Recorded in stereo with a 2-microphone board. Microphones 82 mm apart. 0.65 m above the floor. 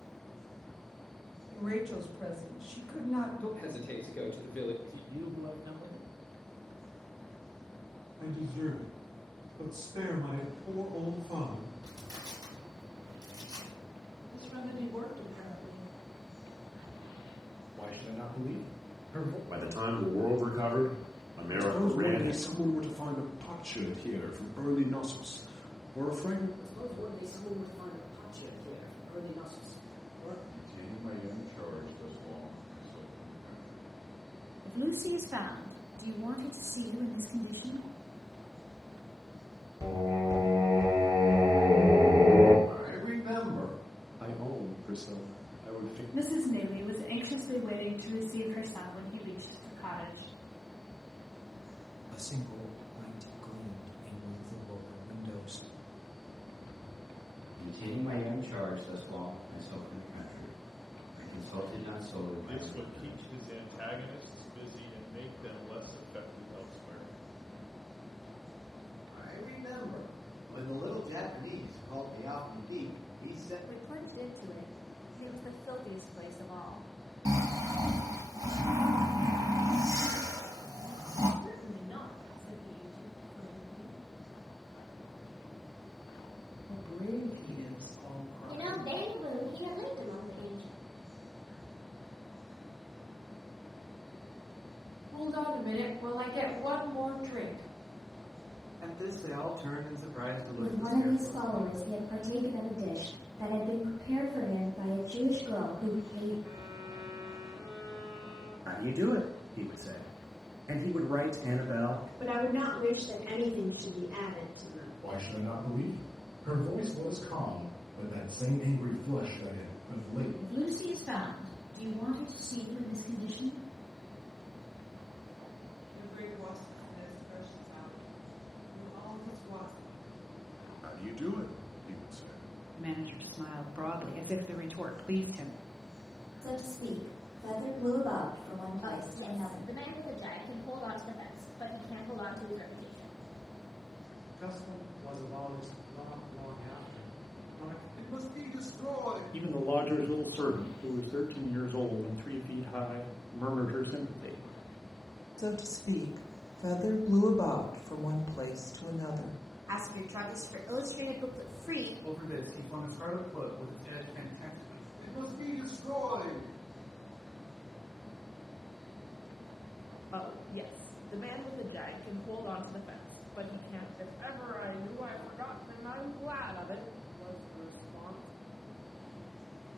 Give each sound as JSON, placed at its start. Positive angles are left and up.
{"t": 1.5, "sound": "a woman speaking", "side_deg": 0, "distance_m": 1.2}
{"t": 3.4, "sound": "a man speaking", "side_deg": 20, "distance_m": 0.6}
{"t": 4.8, "sound": "a man speaking", "side_deg": -45, "distance_m": 0.7}
{"t": 8.2, "sound": "a man speaking", "side_deg": -55, "distance_m": 2.0}
{"t": 11.8, "sound": "crushing", "side_deg": -50, "distance_m": 1.6}
{"t": 14.3, "sound": "a woman speaking", "side_deg": -10, "distance_m": 1.3}
{"t": 17.8, "sound": "a man speaking", "side_deg": -15, "distance_m": 0.8}
{"t": 19.5, "sound": "a man speaking", "side_deg": -35, "distance_m": 0.8}
{"t": 21.5, "sound": "a man speaking", "side_deg": 5, "distance_m": 0.5}
{"t": 26.6, "sound": "a man speaking", "side_deg": -50, "distance_m": 1.7}
{"t": 30.4, "sound": "a man speaking", "side_deg": -40, "distance_m": 1.4}
{"t": 34.6, "sound": "a woman speaking", "side_deg": -25, "distance_m": 0.5}
{"t": 39.8, "sound": "singing", "side_deg": -35, "distance_m": 1.1}
{"t": 42.6, "sound": "a man speaking", "side_deg": -65, "distance_m": 1.8}
{"t": 44.2, "sound": "a man speaking", "side_deg": -10, "distance_m": 0.6}
{"t": 46.1, "sound": "a woman speaking", "side_deg": 15, "distance_m": 0.8}
{"t": 52.1, "sound": "a man speaking", "side_deg": 0, "distance_m": 0.6}
{"t": 57.5, "sound": "a man speaking", "side_deg": -65, "distance_m": 2.0}
{"t": 62.5, "sound": "a man speaking", "side_deg": -10, "distance_m": 0.8}
{"t": 69.1, "sound": "a man speaking", "side_deg": -35, "distance_m": 1.3}
{"t": 73.7, "sound": "a woman speaking", "side_deg": 30, "distance_m": 0.6}
{"t": 77.2, "sound": "snoring", "side_deg": -45, "distance_m": 0.7}
{"t": 81.4, "sound": "a woman speaking", "side_deg": -15, "distance_m": 1.5}
{"t": 86.7, "sound": "a woman speaking", "side_deg": 20, "distance_m": 0.9}
{"t": 88.5, "sound": "a woman speaking", "side_deg": -60, "distance_m": 1.4}
{"t": 95.1, "sound": "a woman speaking", "side_deg": -45, "distance_m": 2.0}
{"t": 98.8, "sound": "a man speaking", "side_deg": -30, "distance_m": 1.4}
{"t": 100.6, "sound": "a woman speaking", "side_deg": -35, "distance_m": 1.0}
{"t": 106.5, "sound": "a violin", "side_deg": -35, "distance_m": 1.0}
{"t": 108.7, "sound": "a man speaking", "side_deg": -35, "distance_m": 0.6}
{"t": 112.2, "sound": "a woman speaking", "side_deg": -20, "distance_m": 1.0}
{"t": 115.0, "sound": "a man speaking", "side_deg": -60, "distance_m": 2.0}
{"t": 120.4, "sound": "a woman speaking", "side_deg": -5, "distance_m": 1.3}
{"t": 126.0, "sound": "a woman speaking", "side_deg": -45, "distance_m": 1.6}
{"t": 130.8, "sound": "a man speaking", "side_deg": -5, "distance_m": 0.7}
{"t": 132.8, "sound": "a woman speaking", "side_deg": -15, "distance_m": 0.5}
{"t": 136.4, "sound": "a woman speaking", "side_deg": -35, "distance_m": 1.9}
{"t": 138.8, "sound": "a woman speaking", "side_deg": 30, "distance_m": 0.9}
{"t": 144.3, "sound": "a man speaking", "side_deg": -10, "distance_m": 1.5}
{"t": 148.0, "sound": "a man speaking", "side_deg": 10, "distance_m": 0.9}
{"t": 149.3, "sound": "a man speaking", "side_deg": 20, "distance_m": 0.6}
{"t": 155.4, "sound": "a woman speaking", "side_deg": 40, "distance_m": 0.7}
{"t": 159.7, "sound": "a woman speaking", "side_deg": -35, "distance_m": 0.9}
{"t": 162.0, "sound": "a man speaking", "side_deg": -20, "distance_m": 1.3}
{"t": 165.0, "sound": "a man speaking", "side_deg": -65, "distance_m": 1.6}
{"t": 170.1, "sound": "a woman speaking", "side_deg": 25, "distance_m": 0.5}
{"t": 174.0, "sound": "a woman speaking", "side_deg": -20, "distance_m": 0.6}